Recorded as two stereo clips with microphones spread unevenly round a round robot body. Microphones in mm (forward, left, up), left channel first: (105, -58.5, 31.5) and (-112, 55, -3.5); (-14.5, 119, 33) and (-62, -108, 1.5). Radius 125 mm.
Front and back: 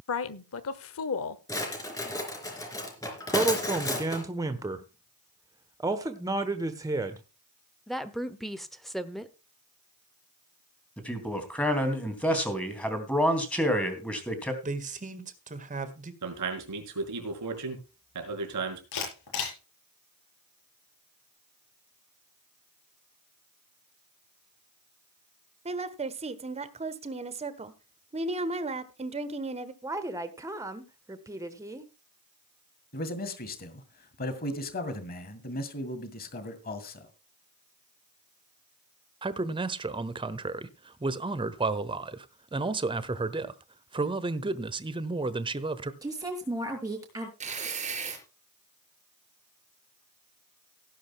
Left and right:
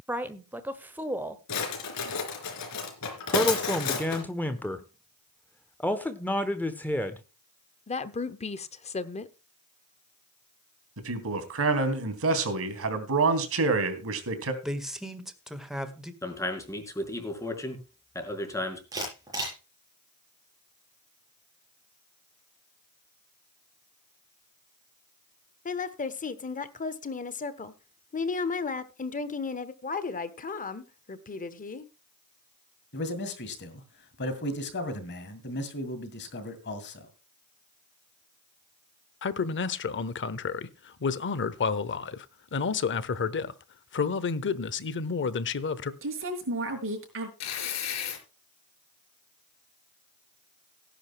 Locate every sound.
0.1 s a woman speaking: 30° right, 1.2 m
1.5 s a drawer: 50° left, 4 m
3.3 s a man speaking: 170° left, 1.2 m
7.9 s a woman speaking: 85° left, 0.9 m
11.0 s a man speaking: 115° right, 3 m
14.6 s a man speaking: straight behind, 1.8 m
16.2 s a man speaking: 155° left, 4.5 m
18.9 s a camera shutter: 25° right, 8 m
25.6 s a woman speaking: 120° left, 1.3 m
29.8 s a woman speaking: 105° left, 1.4 m
32.9 s a man speaking: 30° left, 2.5 m
39.2 s a man speaking: 100° left, 1.0 m
46.0 s a woman speaking: 130° right, 6.5 m
47.4 s tearing paper: 90° left, 4.5 m